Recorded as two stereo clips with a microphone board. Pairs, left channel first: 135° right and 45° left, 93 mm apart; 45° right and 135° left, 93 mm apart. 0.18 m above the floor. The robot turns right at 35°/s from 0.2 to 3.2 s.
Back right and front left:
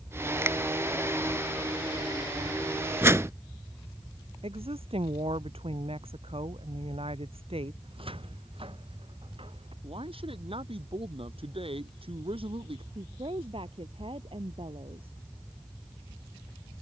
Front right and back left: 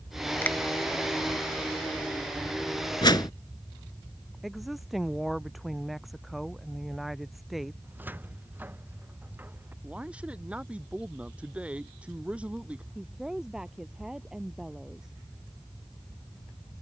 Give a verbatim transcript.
Existing war between Mexico and the United States. Why should it not be bold enough today to resolutely... He throws back his head and bellows.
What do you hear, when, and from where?
0.4 s a finger snap: 5° left; by 0.6 s 10° left
3.0 s a whoosh: 15° right; by 3.3 s 10° right
4.4 s a woman speaking: 45° left
7.8 s a cupboard door: 65° left
9.8 s a man speaking: 60° left
12.9 s a woman speaking: 50° left